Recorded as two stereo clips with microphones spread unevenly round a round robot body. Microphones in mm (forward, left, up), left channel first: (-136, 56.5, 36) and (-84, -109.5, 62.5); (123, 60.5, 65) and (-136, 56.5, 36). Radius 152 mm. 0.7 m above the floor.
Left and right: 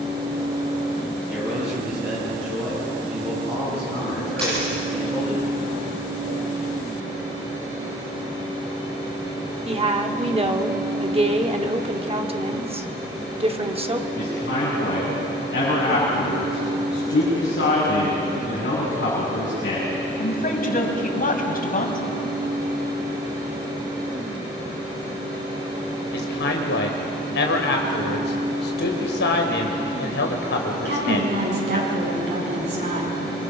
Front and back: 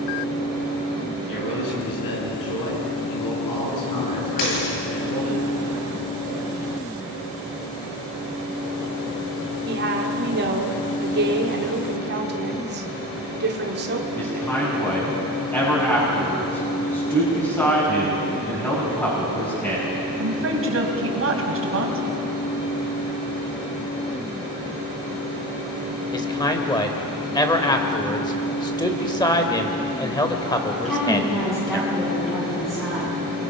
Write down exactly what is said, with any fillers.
He had, we know, a gay and open countenance, differing so His kind wife, ever afterwards, stood beside him and held a cup of his hand. I'm afraid you don't keep watch, Mister Bond. His kind wife, ever afterwards, stood beside him and held a cup of his hand. Captain has dealt with the Northern Star.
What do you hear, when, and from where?
1.3 s a man speaking: 20° right, 8.5 m
4.4 s a dropped coin: 5° right, 8.5 m
9.7 s a woman speaking: 130° right, 2.0 m
14.2 s a man speaking: 80° left, 7 m
20.2 s a woman speaking: 145° left, 4.5 m
26.1 s a man speaking: 75° left, 2.5 m
30.8 s a woman speaking: 90° right, 8 m